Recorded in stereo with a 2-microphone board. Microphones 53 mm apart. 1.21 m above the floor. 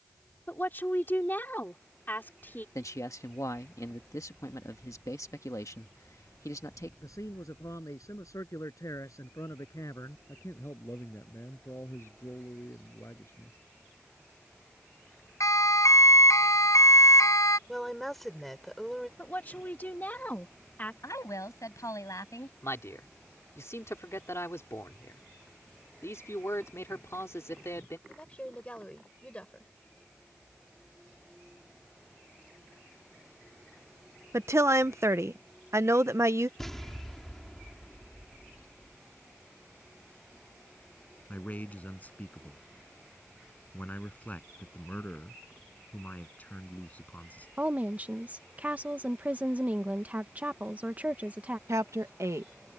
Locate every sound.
0.5 s a woman speaking: 40° left (ahead or behind)
2.8 s a man speaking: 80° left
7.0 s a man speaking: 90° left
10.3 s a man speaking: 55° left (ahead or behind)
15.4 s a siren: 75° left (ahead or behind); by 17.6 s 85° left
17.7 s a woman speaking: 5° left (ahead or behind)
19.2 s a woman speaking: 35° left (ahead or behind)
21.0 s a woman speaking: 85° left
22.6 s a man speaking: 60° left (ahead or behind)
28.1 s a woman speaking: 25° left (ahead or behind)
34.3 s a woman speaking: 60° right (ahead or behind)
36.6 s an explosion: 5° left (ahead or behind)
41.3 s a man speaking: 30° left (ahead or behind)
47.6 s a woman speaking: 30° right (ahead or behind)
51.7 s a woman speaking: 70° right (ahead or behind)